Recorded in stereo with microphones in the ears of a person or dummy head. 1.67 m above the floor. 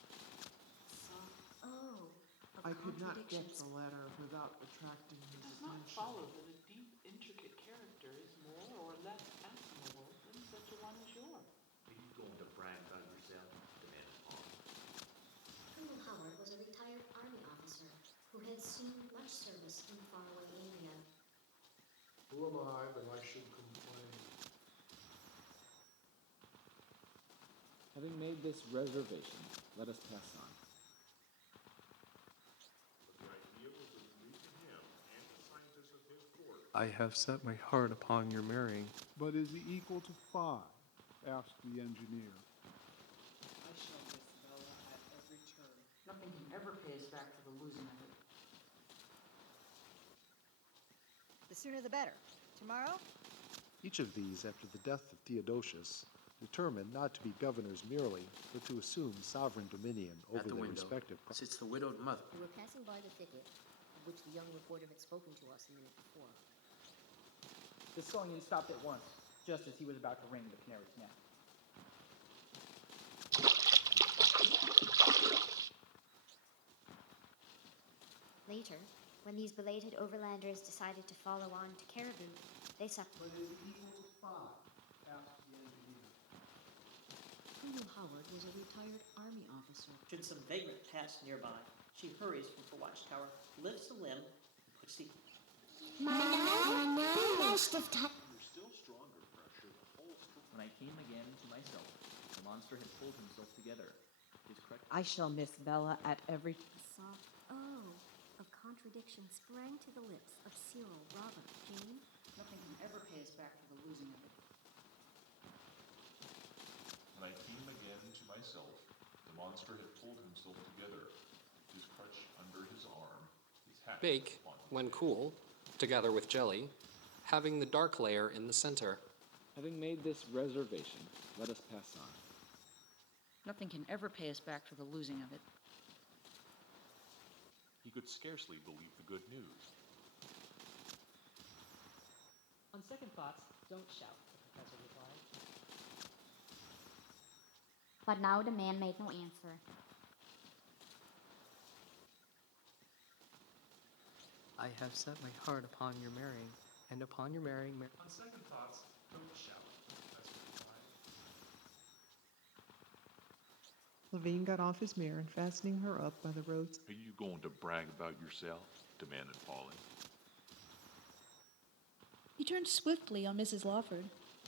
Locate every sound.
0.8 s a woman speaking: 45° left (ahead or behind), 5 m; by 3.6 s 75° left (ahead or behind), 3.5 m
2.6 s a woman speaking: 85° right, 1.7 m
5.3 s a woman speaking: 10° left (ahead or behind), 5.5 m
11.9 s a man speaking: 50° right (ahead or behind), 5.5 m
15.7 s a woman speaking: 60° right (ahead or behind), 6 m
22.3 s a man speaking: 55° left (ahead or behind), 5 m
27.9 s a man speaking: 25° right (ahead or behind), 0.7 m
33.1 s a man speaking: 85° left, 6.5 m
36.7 s a man speaking: 60° left (ahead or behind), 0.7 m
39.2 s a man speaking: 35° left (ahead or behind), 0.5 m
43.6 s a woman speaking: 50° left (ahead or behind), 4 m
46.0 s a woman speaking: 20° left (ahead or behind), 6 m
51.5 s a woman speaking: 40° right (ahead or behind), 0.5 m
53.8 s a man speaking: 45° left (ahead or behind), 0.7 m
60.3 s a man speaking: 80° left, 2.5 m
62.3 s a woman speaking: 45° right (ahead or behind), 1.4 m
68.0 s a man speaking: 40° left (ahead or behind), 1.5 m
73.3 s a splash: 20° right (ahead or behind), 1.0 m
78.5 s a woman speaking: 45° left (ahead or behind), 1.8 m
83.2 s a man speaking: 80° left, 7.5 m
87.6 s a woman speaking: 75° right (ahead or behind), 1.5 m
90.1 s a man speaking: 40° right (ahead or behind), 3 m
95.2 s a cupboard door: 20° right (ahead or behind), 1.6 m
98.2 s a man speaking: 10° left (ahead or behind), 5 m
100.5 s a man speaking: 65° left (ahead or behind), 1.8 m
104.9 s a woman speaking: 55° left (ahead or behind), 0.7 m
106.7 s a woman speaking: 55° right (ahead or behind), 0.9 m
112.4 s a woman speaking: 40° right (ahead or behind), 4 m
117.1 s a man speaking: 25° right (ahead or behind), 8 m
124.0 s a man speaking: 45° right (ahead or behind), 0.7 m
129.6 s a man speaking: 5° left (ahead or behind), 0.7 m
133.4 s a woman speaking: 5° left (ahead or behind), 1.0 m
137.8 s a man speaking: 25° right (ahead or behind), 1.0 m
142.7 s a man speaking: 30° left (ahead or behind), 1.7 m
148.1 s a woman speaking: 65° left (ahead or behind), 1.0 m
154.6 s a man speaking: 75° left (ahead or behind), 0.9 m
158.0 s a man speaking: 80° right, 7.5 m
164.1 s a woman speaking: 40° right (ahead or behind), 0.5 m
166.9 s a man speaking: 5° right (ahead or behind), 1.5 m
172.4 s a woman speaking: 45° right (ahead or behind), 0.8 m